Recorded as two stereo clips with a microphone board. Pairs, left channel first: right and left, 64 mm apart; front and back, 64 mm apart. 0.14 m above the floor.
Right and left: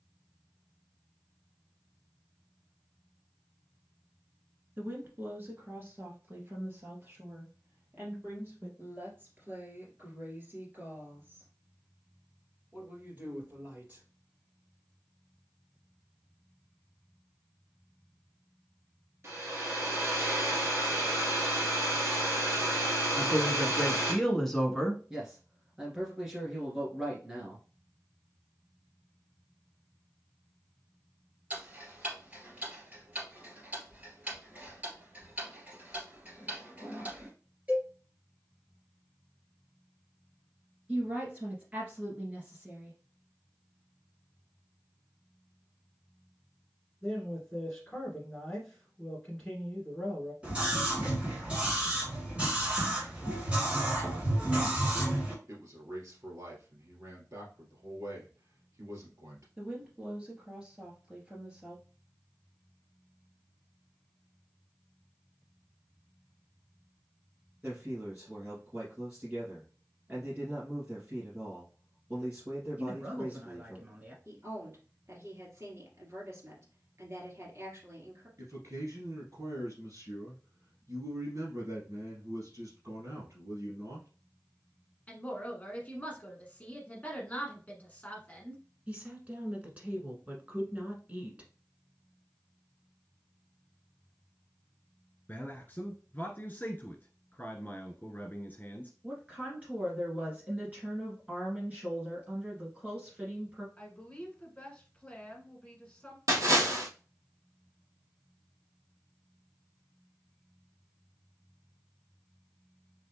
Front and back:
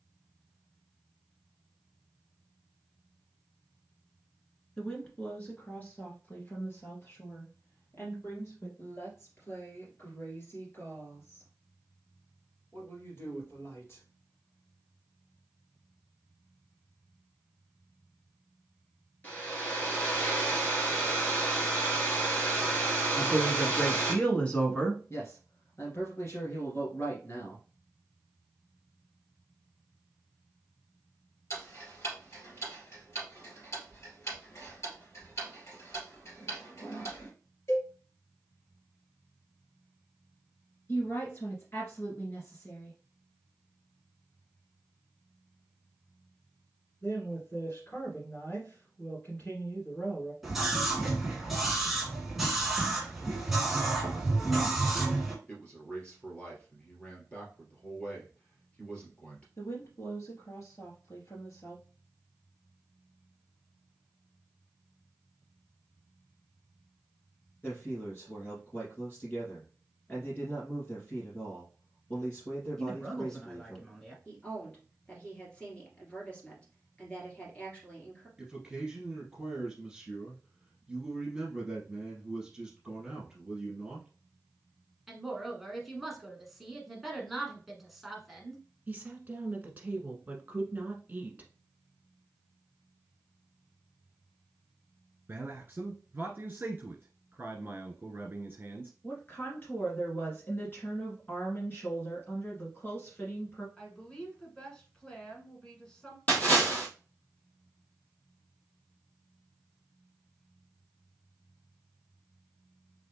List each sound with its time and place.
4.8 s a woman speaking: 65° left, 1.3 m; by 8.7 s 40° left, 3 m
8.8 s a woman speaking: 40° left, 2.5 m
12.7 s a man speaking: 35° left, 3 m
19.2 s a hair dryer: 55° left, 2 m
23.1 s a woman speaking: 20° right, 1.1 m
25.1 s a man speaking: 10° left, 1.8 m
31.5 s ticking: 30° left, 3 m
37.7 s a cowbell: 30° left, 3 m
40.9 s a woman speaking: 30° left, 2 m
47.0 s a man speaking: 15° right, 1.9 m
50.4 s a scream: 95° left, 1.8 m
55.5 s a man speaking: 65° left, 2 m
59.6 s a woman speaking: 15° left, 2 m
67.6 s a man speaking: 40° left, 2 m
72.8 s a man speaking: 65° left, 1.1 m
74.2 s a woman speaking: 65° left, 2 m
78.4 s a man speaking: 105° left, 2 m
85.1 s a woman speaking: 95° right, 1.1 m
88.9 s a woman speaking: 140° left, 1.2 m
95.3 s a man speaking: 140° right, 1.6 m
99.0 s a woman speaking: 35° left, 2 m
103.8 s a woman speaking: 55° right, 1.5 m
106.3 s a splash: 60° left, 1.5 m